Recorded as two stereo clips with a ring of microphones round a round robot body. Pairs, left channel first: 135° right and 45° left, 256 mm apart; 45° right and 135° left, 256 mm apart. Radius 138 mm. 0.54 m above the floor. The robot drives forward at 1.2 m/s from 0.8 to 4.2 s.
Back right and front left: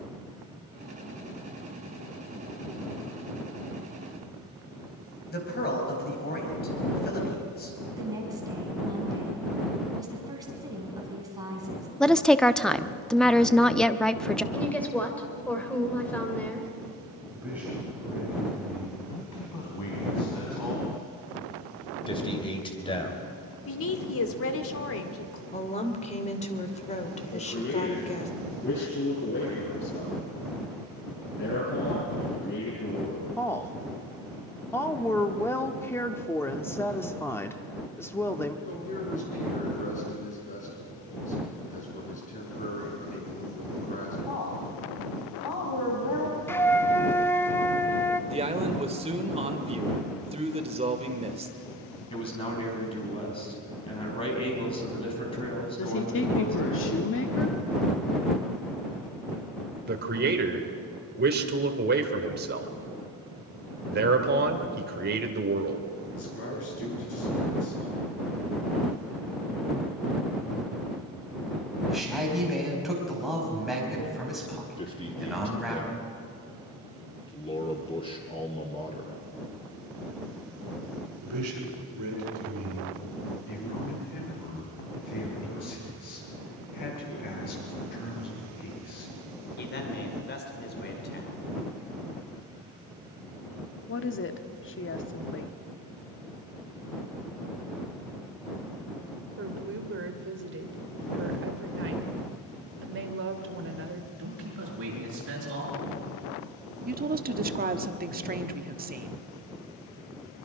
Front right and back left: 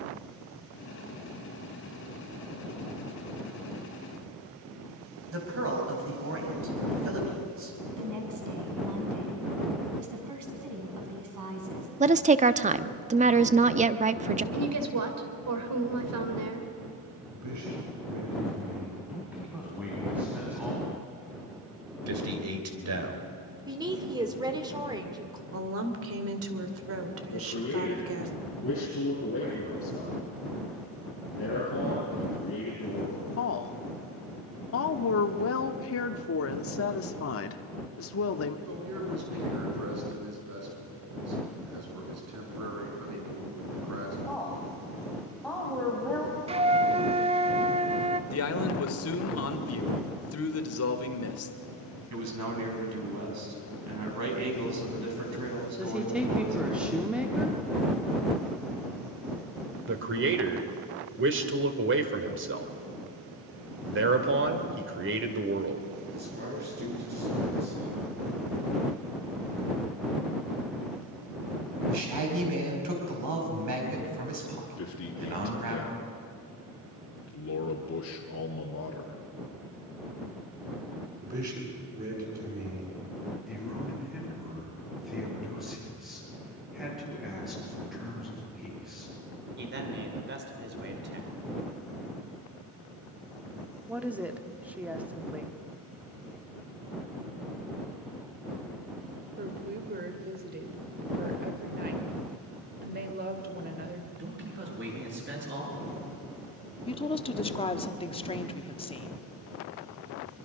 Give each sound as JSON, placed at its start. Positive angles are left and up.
{"t": 5.3, "sound": "a man speaking", "azimuth_deg": 170, "distance_m": 4.5}
{"t": 8.0, "sound": "a woman speaking", "azimuth_deg": 120, "distance_m": 5.0}
{"t": 12.0, "sound": "a woman speaking", "azimuth_deg": 140, "distance_m": 0.7}
{"t": 14.5, "sound": "a woman speaking", "azimuth_deg": 140, "distance_m": 2.5}
{"t": 17.3, "sound": "a man speaking", "azimuth_deg": 130, "distance_m": 3.0}
{"t": 19.1, "sound": "a man speaking", "azimuth_deg": -140, "distance_m": 3.5}
{"t": 22.1, "sound": "a man speaking", "azimuth_deg": 155, "distance_m": 3.5}
{"t": 23.7, "sound": "a woman speaking", "azimuth_deg": -155, "distance_m": 2.0}
{"t": 25.5, "sound": "a woman speaking", "azimuth_deg": 165, "distance_m": 2.0}
{"t": 27.3, "sound": "a man speaking", "azimuth_deg": -85, "distance_m": 9.0}
{"t": 33.4, "sound": "a woman speaking", "azimuth_deg": -55, "distance_m": 1.1}
{"t": 38.6, "sound": "a man speaking", "azimuth_deg": 165, "distance_m": 6.0}
{"t": 44.3, "sound": "a woman speaking", "azimuth_deg": -130, "distance_m": 3.5}
{"t": 46.5, "sound": "a flute", "azimuth_deg": 155, "distance_m": 0.8}
{"t": 48.3, "sound": "a man speaking", "azimuth_deg": -20, "distance_m": 1.6}
{"t": 52.1, "sound": "a man speaking", "azimuth_deg": 155, "distance_m": 5.5}
{"t": 55.8, "sound": "a woman speaking", "azimuth_deg": -140, "distance_m": 1.3}
{"t": 59.9, "sound": "a man speaking", "azimuth_deg": 95, "distance_m": 1.8}
{"t": 66.2, "sound": "a man speaking", "azimuth_deg": -170, "distance_m": 9.0}
{"t": 71.9, "sound": "a man speaking", "azimuth_deg": 135, "distance_m": 5.0}
{"t": 74.8, "sound": "a man speaking", "azimuth_deg": -70, "distance_m": 1.8}
{"t": 81.2, "sound": "a man speaking", "azimuth_deg": 75, "distance_m": 7.5}
{"t": 83.5, "sound": "a man speaking", "azimuth_deg": -135, "distance_m": 9.0}
{"t": 89.6, "sound": "a man speaking", "azimuth_deg": 180, "distance_m": 2.5}
{"t": 93.9, "sound": "a woman speaking", "azimuth_deg": -140, "distance_m": 1.3}
{"t": 99.4, "sound": "a woman speaking", "azimuth_deg": 85, "distance_m": 2.5}
{"t": 104.2, "sound": "a man speaking", "azimuth_deg": 85, "distance_m": 8.0}
{"t": 106.9, "sound": "a woman speaking", "azimuth_deg": 15, "distance_m": 1.3}